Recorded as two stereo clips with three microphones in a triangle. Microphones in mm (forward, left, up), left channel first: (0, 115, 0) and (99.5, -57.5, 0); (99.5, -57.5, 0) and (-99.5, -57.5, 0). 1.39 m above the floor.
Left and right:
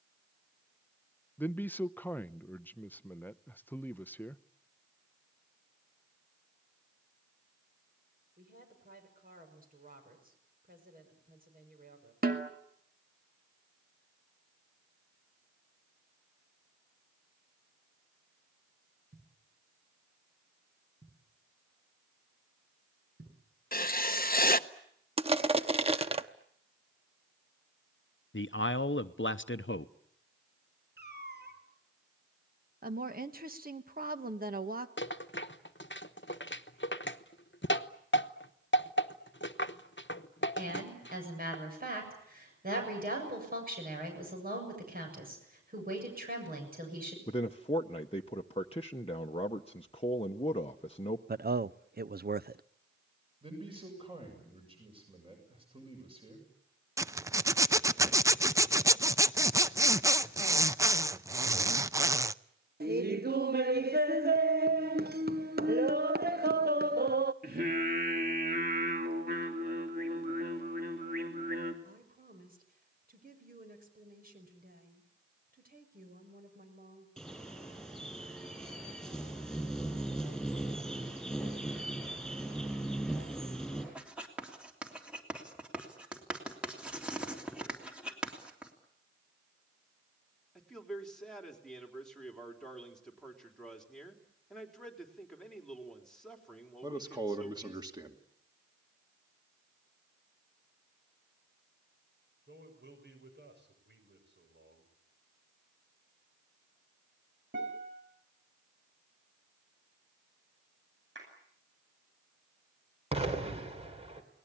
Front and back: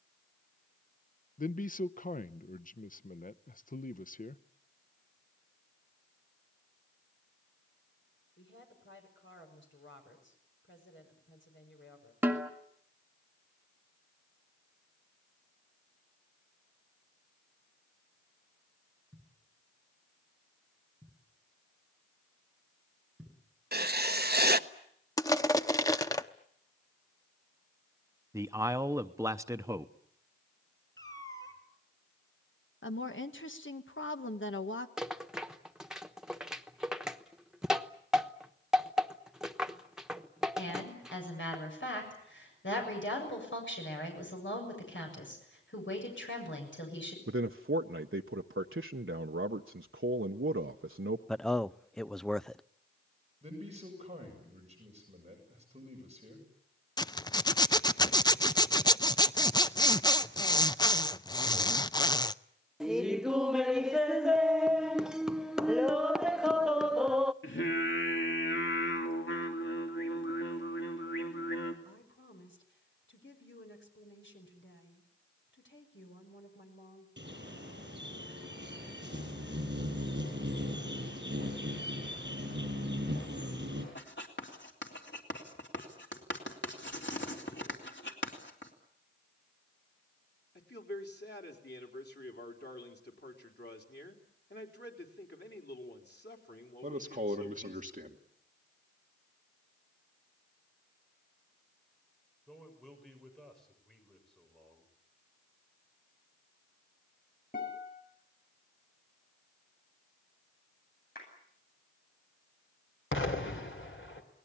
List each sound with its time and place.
1.4 s a man speaking: 40° left, 0.6 m
8.4 s a woman speaking: 15° right, 6.5 m
12.2 s a snare drum: 100° right, 2.0 m
19.1 s a thud: 95° right, 9 m
23.7 s writing: 155° left, 0.6 m
25.2 s crushing: 55° right, 0.9 m
28.3 s a man speaking: 105° left, 0.7 m
31.0 s a cat meowing: 70° right, 2.5 m
32.8 s a woman speaking: 15° right, 1.5 m
35.0 s a rattle: 95° left, 1.0 m
40.6 s a woman speaking: 15° right, 7.5 m
47.3 s a man speaking: straight behind, 0.7 m
51.3 s a man speaking: 85° right, 0.5 m
53.4 s a man speaking: 125° right, 7.5 m
57.0 s a zipper: 15° right, 0.5 m
62.8 s laughter: 95° right, 1.0 m
67.4 s singing: 20° right, 3 m
71.8 s a woman speaking: 15° right, 5.5 m
77.2 s a bird: 150° right, 9.5 m
84.0 s writing: 25° left, 3 m
90.5 s a man speaking: 35° left, 4 m
96.8 s a man speaking: 130° right, 2 m
102.5 s a man speaking: 85° right, 6 m
107.5 s a guitar: 45° right, 6 m
111.2 s a clap: 40° right, 9.5 m
113.1 s an explosion: straight ahead, 3 m